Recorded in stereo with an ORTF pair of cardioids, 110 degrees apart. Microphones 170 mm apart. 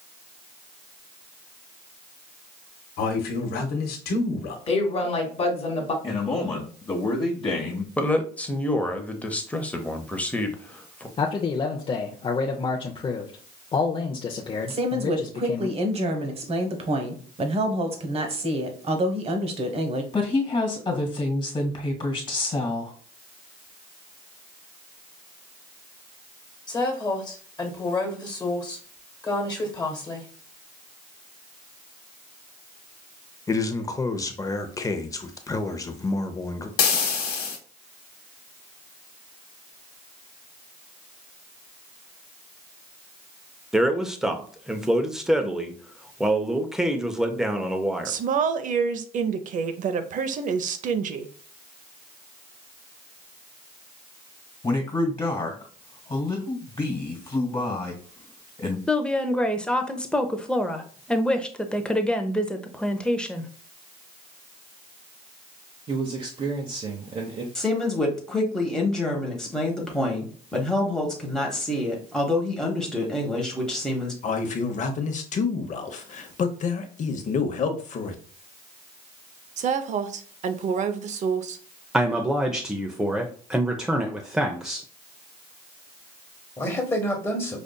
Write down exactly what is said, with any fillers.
I feel ravenous too, Rob. They run like bugs on the buck. In a moment, the worthy dame... But let Signora, the distressed one, proceed. After the eleventh day, our rate of march improved. All lanes disappeared. Siemens would quickly became... in German explain the point, but Helmholtz could not see it, although he understood English. But he has other things than papers to sell. Serve hot and pour over the sauce. Garnish with parsley. It is enclosed by arcades with pillars of marble and... There it was stopped and floated steadily while a little cage was let down on a wire. Small ears indicate that a person is stingy. When it grew dark, a little bee flew by, and Sylvia and Grace often spoke of Flora and wished that they could again visit the plantation. He was experiencing an... In Siemens would quickly in German explain the point, but Helmholtz could not see it, although he understood English, which Siemens... I feel ravenous too, Ralph, but there is no help for it. Serve hot and pour over the sauce. I am obliged to you for it, and return it with thanks. Why have they not done so?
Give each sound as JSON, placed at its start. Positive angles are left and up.
{"t": 3.0, "sound": "a man speaking", "azimuth_deg": 70, "distance_m": 1.1}
{"t": 4.7, "sound": "a woman speaking", "azimuth_deg": 40, "distance_m": 1.5}
{"t": 6.0, "sound": "a man speaking", "azimuth_deg": 25, "distance_m": 1.1}
{"t": 8.0, "sound": "a man speaking", "azimuth_deg": 10, "distance_m": 0.8}
{"t": 11.2, "sound": "a man speaking", "azimuth_deg": 30, "distance_m": 0.6}
{"t": 14.7, "sound": "a woman speaking", "azimuth_deg": -35, "distance_m": 1.2}
{"t": 20.1, "sound": "a woman speaking", "azimuth_deg": 25, "distance_m": 1.7}
{"t": 26.7, "sound": "a woman speaking", "azimuth_deg": 25, "distance_m": 1.5}
{"t": 33.5, "sound": "a man speaking", "azimuth_deg": 20, "distance_m": 0.7}
{"t": 36.8, "sound": "frying", "azimuth_deg": 65, "distance_m": 1.3}
{"t": 43.7, "sound": "a man speaking", "azimuth_deg": -5, "distance_m": 0.7}
{"t": 48.0, "sound": "a woman speaking", "azimuth_deg": -50, "distance_m": 0.6}
{"t": 54.6, "sound": "a man speaking", "azimuth_deg": 25, "distance_m": 1.7}
{"t": 58.9, "sound": "a woman speaking", "azimuth_deg": 5, "distance_m": 0.6}
{"t": 65.9, "sound": "a man speaking", "azimuth_deg": -35, "distance_m": 0.8}
{"t": 67.5, "sound": "a woman speaking", "azimuth_deg": 5, "distance_m": 1.0}
{"t": 74.2, "sound": "a man speaking", "azimuth_deg": 45, "distance_m": 0.9}
{"t": 79.6, "sound": "a woman speaking", "azimuth_deg": -45, "distance_m": 0.6}
{"t": 81.9, "sound": "a man speaking", "azimuth_deg": -5, "distance_m": 0.5}
{"t": 86.6, "sound": "a man speaking", "azimuth_deg": 15, "distance_m": 1.4}